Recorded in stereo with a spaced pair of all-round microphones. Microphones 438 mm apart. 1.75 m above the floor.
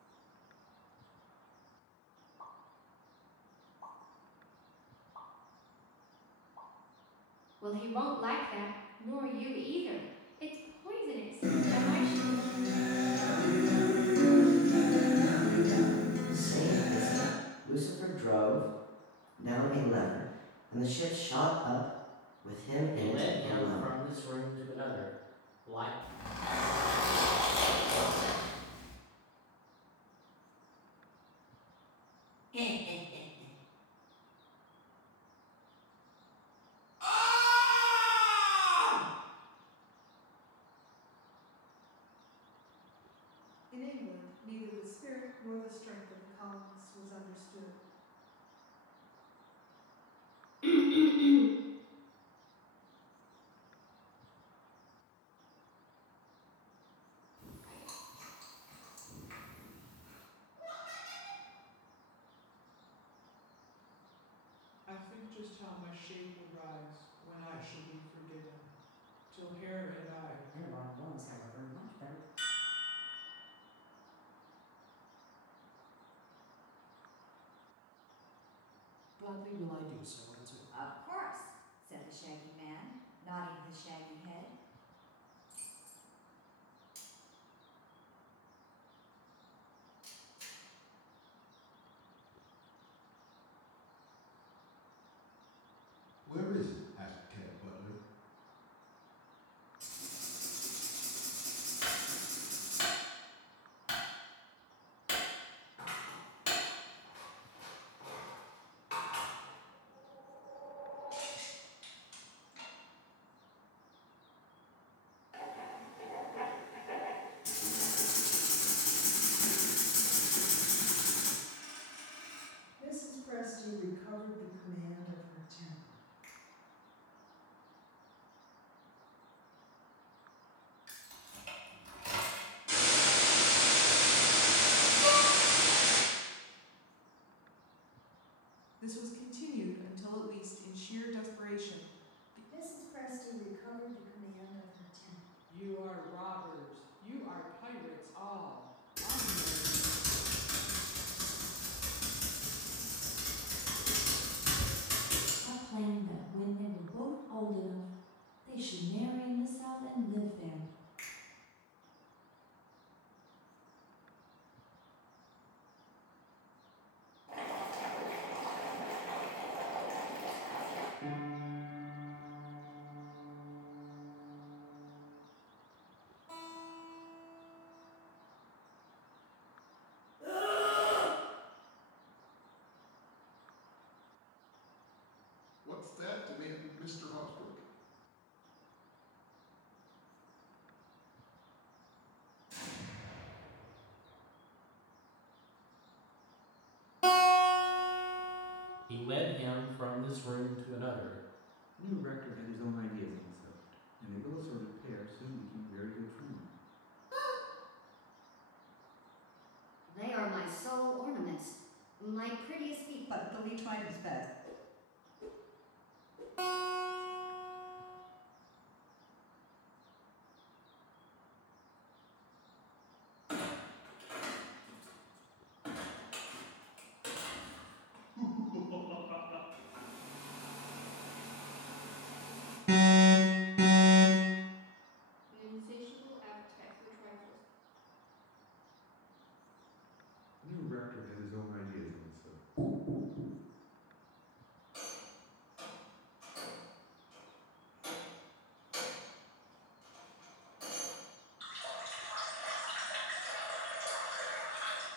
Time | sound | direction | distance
2.4 | a pop | 35° left (ahead or behind) | 0.7 m
7.6 | a woman speaking | centre (ahead or behind) | 1.2 m
11.4 | a guitar | 20° left (ahead or behind) | 0.5 m
16.3 | a man speaking | 50° left (ahead or behind) | 1.1 m
22.9 | a man speaking | 5° left (ahead or behind) | 1.3 m
26.0 | a zipper | 75° left (ahead or behind) | 0.7 m
32.5 | laughter | 15° left (ahead or behind) | 1.2 m
37.0 | a scream | 45° left (ahead or behind) | 1.1 m
43.7 | a woman speaking | 30° left (ahead or behind) | 1.3 m
50.6 | throat clearing | 5° left (ahead or behind) | 1.1 m
57.4 | chewing | 5° left (ahead or behind) | 1.7 m
60.5 | laughter | 10° right (ahead or behind) | 1.9 m
64.9 | a woman speaking | 20° left (ahead or behind) | 1.2 m
70.5 | a man speaking | 10° left (ahead or behind) | 1.6 m
72.4 | a chime | 40° left (ahead or behind) | 1.1 m
79.2 | a man speaking | 55° right (ahead or behind) | 0.6 m
80.7 | a woman speaking | 20° right (ahead or behind) | 0.7 m
85.5 | keys jangling | 25° right (ahead or behind) | 0.9 m
87.0 | cutlery clinking | 20° right (ahead or behind) | 1.0 m
90.0 | a camera shutter | 25° left (ahead or behind) | 1.7 m
96.3 | a man speaking | 85° left | 1.1 m
99.8 | writing | 20° right (ahead or behind) | 0.5 m
101.8 | a clunk | 50° left (ahead or behind) | 1.3 m
105.8 | scissors | 25° left (ahead or behind) | 1.5 m
109.7 | a whoosh | 25° right (ahead or behind) | 0.6 m
111.1 | crushing | 30° left (ahead or behind) | 1.7 m
115.3 | writing | 35° left (ahead or behind) | 0.9 m
117.5 | writing | 50° left (ahead or behind) | 0.5 m
121.5 | a dropped coin | 35° left (ahead or behind) | 1.7 m
122.8 | a woman speaking | 10° right (ahead or behind) | 1.7 m
126.2 | a finger snap | 25° left (ahead or behind) | 0.9 m
130.9 | keys jangling | 20° right (ahead or behind) | 0.7 m
132.7 | a hiss | 10° right (ahead or behind) | 1.7 m
135.0 | a violin | 10° left (ahead or behind) | 1.7 m
138.8 | a woman speaking | 65° left (ahead or behind) | 0.6 m
142.5 | a woman speaking | centre (ahead or behind) | 1.9 m
145.5 | a woman speaking | 15° left (ahead or behind) | 0.6 m
149.0 | typing on a keyboard | 35° left (ahead or behind) | 1.0 m
155.4 | a woman speaking | 40° left (ahead or behind) | 1.5 m
161.0 | a finger snap | 20° left (ahead or behind) | 1.1 m
167.3 | boiling | 20° right (ahead or behind) | 0.6 m
171.0 | a piano | 20° right (ahead or behind) | 0.6 m
176.3 | a guitar | 5° right (ahead or behind) | 1.2 m
180.2 | a scream | 25° left (ahead or behind) | 1.3 m
185.7 | a man speaking | 35° left (ahead or behind) | 0.7 m
192.5 | an explosion | 25° right (ahead or behind) | 0.8 m
197.0 | a guitar | 15° left (ahead or behind) | 0.7 m
198.9 | a man speaking | 45° right (ahead or behind) | 0.6 m
201.8 | a man speaking | 35° left (ahead or behind) | 0.6 m
207.1 | a squeak | 25° left (ahead or behind) | 0.7 m
209.9 | a woman speaking | 25° left (ahead or behind) | 0.8 m
213.1 | a woman speaking | 50° right (ahead or behind) | 0.6 m
214.4 | a whoosh | 5° left (ahead or behind) | 1.6 m
216.4 | a guitar | 5° right (ahead or behind) | 0.5 m
223.3 | a clunk | 5° right (ahead or behind) | 1.0 m
228.2 | laughter | 30° left (ahead or behind) | 1.5 m
229.5 | a hair dryer | 35° right (ahead or behind) | 0.7 m
232.7 | an alarm | 25° right (ahead or behind) | 0.7 m
235.3 | a woman speaking | 20° right (ahead or behind) | 0.9 m
240.4 | a man speaking | 25° left (ahead or behind) | 0.9 m
242.6 | knocking | 50° left (ahead or behind) | 1.1 m
244.7 | a rattle | centre (ahead or behind) | 1.6 m
251.4 | a running tap | 5° left (ahead or behind) | 1.3 m